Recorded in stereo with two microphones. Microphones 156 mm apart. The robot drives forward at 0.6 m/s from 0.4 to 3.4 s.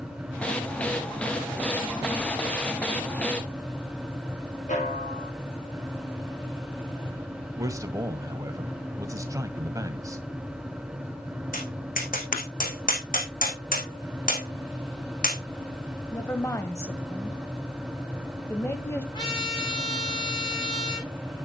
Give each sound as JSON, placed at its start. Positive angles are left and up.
{"t": 4.7, "sound": "a snare drum", "side_deg": 50, "distance_m": 8.5}
{"t": 7.6, "sound": "a man speaking", "side_deg": -20, "distance_m": 1.4}
{"t": 11.5, "sound": "tapping", "side_deg": 60, "distance_m": 2.5}
{"t": 16.1, "sound": "a woman speaking", "side_deg": 15, "distance_m": 1.2}
{"t": 19.1, "sound": "a trumpet", "side_deg": 30, "distance_m": 6.0}